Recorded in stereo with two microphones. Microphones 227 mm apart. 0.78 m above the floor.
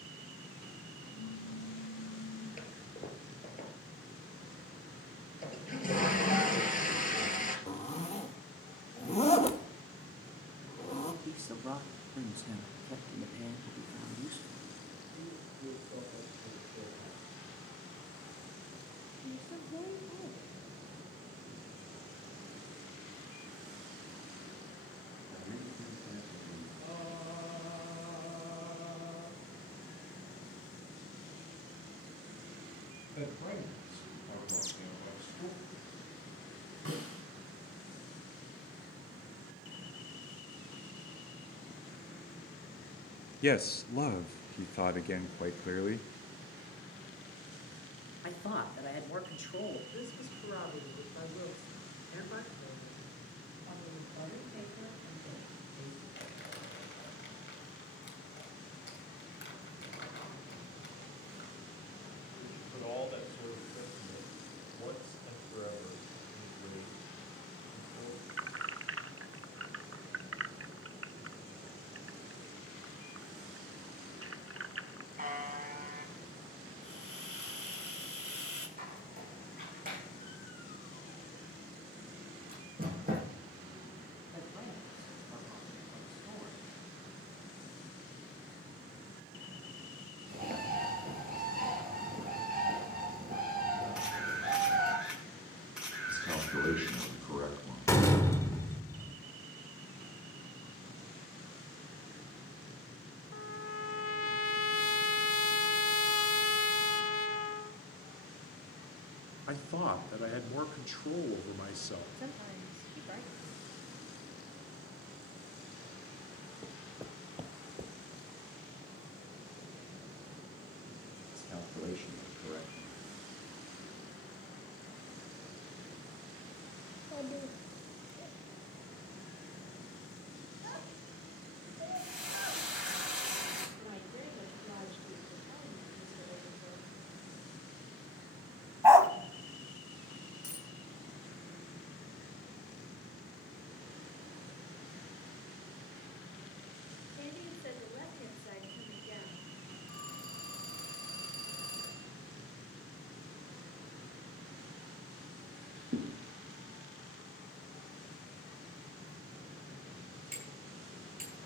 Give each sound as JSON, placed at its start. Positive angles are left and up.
{"t": 1.1, "sound": "a pop", "side_deg": 70, "distance_m": 2.0}
{"t": 2.6, "sound": "a toilet flushing", "side_deg": 35, "distance_m": 3.0}
{"t": 7.7, "sound": "a zipper", "side_deg": 25, "distance_m": 1.3}
{"t": 11.2, "sound": "a man speaking", "side_deg": -10, "distance_m": 1.7}
{"t": 15.0, "sound": "a man speaking", "side_deg": -55, "distance_m": 3.0}
{"t": 19.2, "sound": "a woman speaking", "side_deg": 20, "distance_m": 1.7}
{"t": 25.3, "sound": "a man speaking", "side_deg": 10, "distance_m": 7.0}
{"t": 26.8, "sound": "singing", "side_deg": -50, "distance_m": 6.5}
{"t": 33.1, "sound": "a man speaking", "side_deg": 35, "distance_m": 4.0}
{"t": 34.5, "sound": "a bird", "side_deg": -45, "distance_m": 1.8}
{"t": 36.9, "sound": "a snare drum", "side_deg": -75, "distance_m": 4.5}
{"t": 43.4, "sound": "a man speaking", "side_deg": 40, "distance_m": 0.6}
{"t": 48.2, "sound": "a man speaking", "side_deg": 55, "distance_m": 1.6}
{"t": 49.9, "sound": "a woman speaking", "side_deg": 70, "distance_m": 2.5}
{"t": 53.6, "sound": "a woman speaking", "side_deg": -40, "distance_m": 9.5}
{"t": 56.1, "sound": "crumpling", "side_deg": 50, "distance_m": 3.5}
{"t": 62.4, "sound": "a man speaking", "side_deg": 20, "distance_m": 4.0}
{"t": 68.3, "sound": "keys jangling", "side_deg": -70, "distance_m": 0.6}
{"t": 75.2, "sound": "a buzzer", "side_deg": -35, "distance_m": 2.0}
{"t": 76.8, "sound": "a hiss", "side_deg": 65, "distance_m": 1.7}
{"t": 78.8, "sound": "a squeak", "side_deg": -40, "distance_m": 7.0}
{"t": 84.3, "sound": "a man speaking", "side_deg": -10, "distance_m": 5.0}
{"t": 90.3, "sound": "a bird", "side_deg": -40, "distance_m": 5.0}
{"t": 94.0, "sound": "a camera shutter", "side_deg": -5, "distance_m": 8.5}
{"t": 96.1, "sound": "a man speaking", "side_deg": -5, "distance_m": 5.0}
{"t": 97.9, "sound": "a door slam", "side_deg": 15, "distance_m": 1.6}
{"t": 103.3, "sound": "a trumpet", "side_deg": 70, "distance_m": 0.8}
{"t": 109.5, "sound": "a man speaking", "side_deg": 65, "distance_m": 1.0}
{"t": 112.2, "sound": "a woman speaking", "side_deg": -35, "distance_m": 1.3}
{"t": 116.6, "sound": "footsteps", "side_deg": 5, "distance_m": 1.7}
{"t": 121.3, "sound": "a man speaking", "side_deg": -5, "distance_m": 5.5}
{"t": 126.9, "sound": "a child speaking", "side_deg": 15, "distance_m": 1.2}
{"t": 130.6, "sound": "a child speaking", "side_deg": -60, "distance_m": 1.2}
{"t": 131.9, "sound": "frying", "side_deg": -5, "distance_m": 5.0}
{"t": 133.8, "sound": "a woman speaking", "side_deg": -25, "distance_m": 3.0}
{"t": 138.8, "sound": "a dog barking", "side_deg": -10, "distance_m": 1.3}
{"t": 140.4, "sound": "a dropped coin", "side_deg": 70, "distance_m": 1.4}
{"t": 147.2, "sound": "a woman speaking", "side_deg": 50, "distance_m": 2.5}
{"t": 149.9, "sound": "a phone ringing", "side_deg": -80, "distance_m": 2.5}
{"t": 155.9, "sound": "a thud", "side_deg": -65, "distance_m": 2.5}
{"t": 160.3, "sound": "hammering", "side_deg": -40, "distance_m": 7.0}